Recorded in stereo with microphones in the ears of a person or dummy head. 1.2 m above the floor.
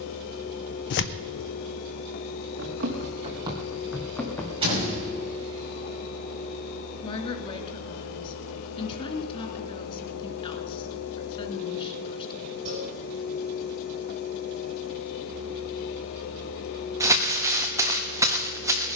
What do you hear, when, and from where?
0.9 s tearing paper: 55° left (ahead or behind), 0.7 m
2.6 s running footsteps: 50° right (ahead or behind), 2.5 m; by 4.5 s 15° left (ahead or behind), 2.5 m
4.6 s a door slam: 30° right (ahead or behind), 5.5 m
7.0 s a woman speaking: 30° left (ahead or behind), 3 m
12.7 s a cowbell: 30° right (ahead or behind), 6.5 m
17.0 s crumpling: 15° right (ahead or behind), 1.3 m